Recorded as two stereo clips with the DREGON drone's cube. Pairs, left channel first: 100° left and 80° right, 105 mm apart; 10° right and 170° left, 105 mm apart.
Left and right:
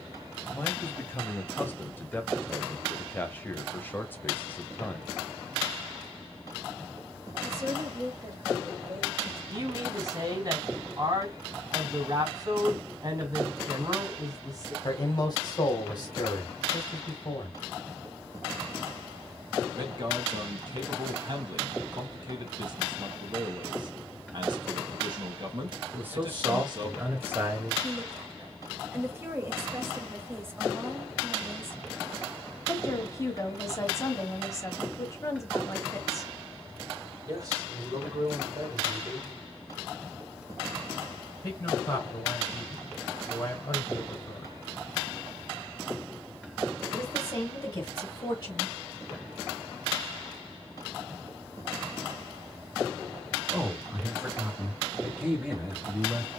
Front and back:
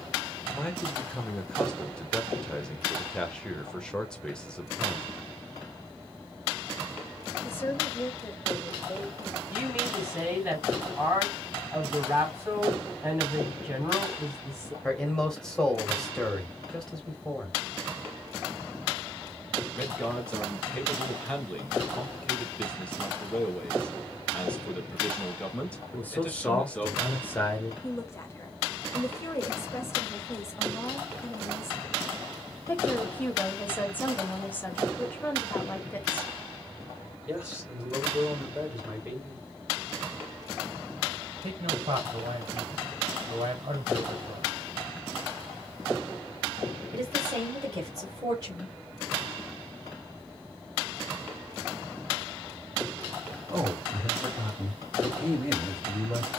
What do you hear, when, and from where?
0.5 s a man speaking: 60° left, 1.0 m
7.4 s a woman speaking: 65° right, 1.4 m
9.5 s a man speaking: 120° right, 2.5 m
14.8 s a man speaking: 70° left, 1.7 m
19.8 s a man speaking: 90° right, 1.4 m
25.9 s a man speaking: 60° right, 1.1 m
27.8 s a woman speaking: 45° right, 1.2 m
32.7 s a woman speaking: 55° left, 1.2 m
37.3 s a man speaking: 120° right, 2.5 m
41.4 s a man speaking: 145° left, 1.9 m
46.9 s a woman speaking: 135° left, 1.8 m
53.5 s a man speaking: 140° right, 1.8 m